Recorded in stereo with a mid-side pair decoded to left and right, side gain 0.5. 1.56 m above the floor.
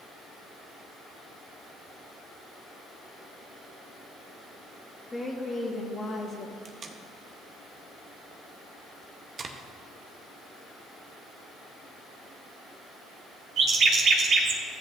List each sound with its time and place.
5.1 s a woman speaking: 20° left, 1.5 m; by 6.5 s 50° left, 1.7 m
6.7 s tape being pulled: 45° right, 1.0 m
13.6 s a bird: 55° right, 1.5 m